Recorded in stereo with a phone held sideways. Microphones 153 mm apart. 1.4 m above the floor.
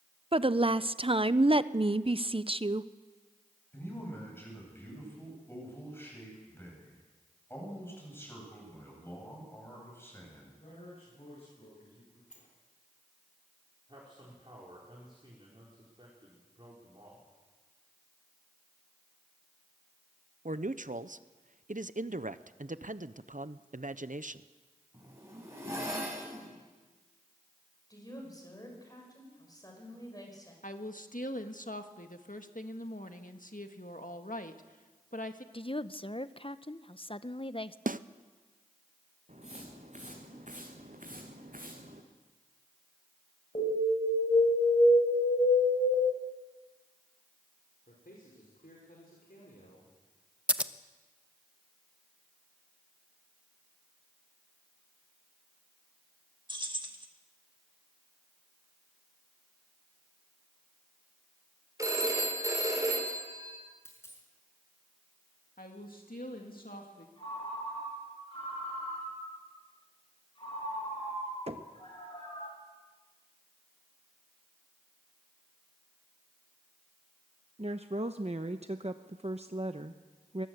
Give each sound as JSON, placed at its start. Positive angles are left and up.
{"t": 0.3, "sound": "a woman speaking", "side_deg": -40, "distance_m": 0.6}
{"t": 3.7, "sound": "a man speaking", "side_deg": 15, "distance_m": 9.5}
{"t": 10.6, "sound": "a man speaking", "side_deg": 40, "distance_m": 9.5}
{"t": 12.3, "sound": "a sliding door", "side_deg": 60, "distance_m": 4.0}
{"t": 13.9, "sound": "a man speaking", "side_deg": -35, "distance_m": 5.0}
{"t": 20.4, "sound": "a man speaking", "side_deg": -60, "distance_m": 0.8}
{"t": 24.9, "sound": "a zipper", "side_deg": -20, "distance_m": 8.5}
{"t": 27.9, "sound": "a woman speaking", "side_deg": 25, "distance_m": 7.0}
{"t": 30.6, "sound": "a woman speaking", "side_deg": 65, "distance_m": 1.6}
{"t": 35.5, "sound": "a woman speaking", "side_deg": 40, "distance_m": 0.7}
{"t": 37.9, "sound": "a snare drum", "side_deg": -65, "distance_m": 0.6}
{"t": 39.3, "sound": "footsteps", "side_deg": -50, "distance_m": 4.5}
{"t": 43.5, "sound": "an alarm", "side_deg": 40, "distance_m": 9.0}
{"t": 47.9, "sound": "a man speaking", "side_deg": 80, "distance_m": 5.5}
{"t": 50.5, "sound": "scissors", "side_deg": -10, "distance_m": 0.9}
{"t": 56.5, "sound": "keys jangling", "side_deg": -35, "distance_m": 1.8}
{"t": 61.8, "sound": "a phone ringing", "side_deg": -20, "distance_m": 4.0}
{"t": 63.9, "sound": "a dropped coin", "side_deg": 15, "distance_m": 5.5}
{"t": 65.6, "sound": "a woman speaking", "side_deg": 75, "distance_m": 2.5}
{"t": 67.2, "sound": "a ringtone", "side_deg": 35, "distance_m": 9.0}
{"t": 71.5, "sound": "knocking", "side_deg": -45, "distance_m": 1.1}
{"t": 77.6, "sound": "a woman speaking", "side_deg": -45, "distance_m": 0.8}